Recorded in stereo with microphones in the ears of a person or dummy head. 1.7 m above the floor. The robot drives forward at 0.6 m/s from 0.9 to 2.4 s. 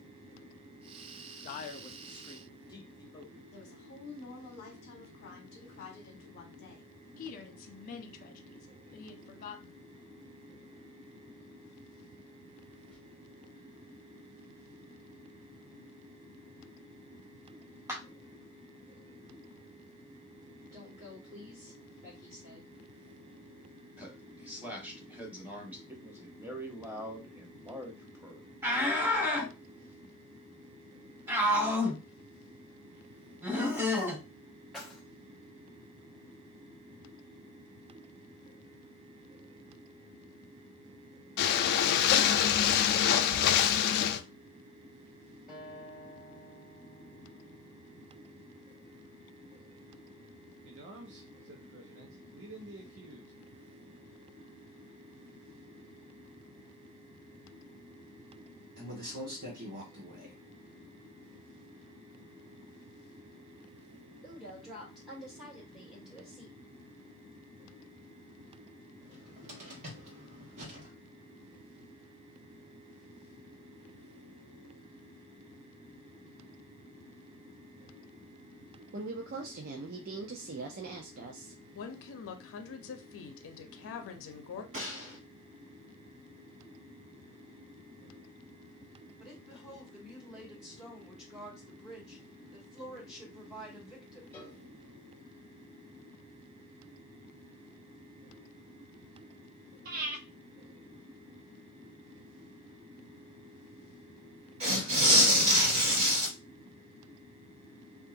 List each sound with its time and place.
1.4 s a man speaking: 45° left (ahead or behind), 0.5 m; by 3.4 s 25° left (ahead or behind), 0.9 m
3.5 s a woman speaking: 45° left (ahead or behind), 1.2 m
7.2 s a woman speaking: 50° left (ahead or behind), 0.9 m
12.9 s a whoosh: 5° left (ahead or behind), 1.3 m
17.9 s a clap: 10° right (ahead or behind), 0.9 m
20.7 s a woman speaking: 20° right (ahead or behind), 1.8 m
24.0 s a man speaking: 10° right (ahead or behind), 1.3 m
25.9 s a man speaking: 10° right (ahead or behind), 0.9 m
28.6 s a shout: 20° right (ahead or behind), 2.5 m
34.7 s keys jangling: centre (ahead or behind), 1.2 m
41.4 s breathing: 55° left (ahead or behind), 0.6 m
45.5 s a guitar: 10° right (ahead or behind), 2.5 m
50.6 s a man speaking: 60° right (ahead or behind), 0.7 m
58.8 s a man speaking: 50° right (ahead or behind), 1.6 m
64.2 s a woman speaking: 5° right (ahead or behind), 2.5 m
69.0 s a cupboard door: 40° right (ahead or behind), 1.5 m
78.9 s a woman speaking: 50° right (ahead or behind), 0.6 m
81.8 s a woman speaking: 70° left (ahead or behind), 0.7 m
84.7 s a gunshot: 40° right (ahead or behind), 1.9 m
89.2 s a woman speaking: 5° right (ahead or behind), 2.5 m
94.3 s a piano: 10° left (ahead or behind), 2.5 m
99.8 s breathing: 50° right (ahead or behind), 1.0 m
104.6 s tearing paper: 35° right (ahead or behind), 1.8 m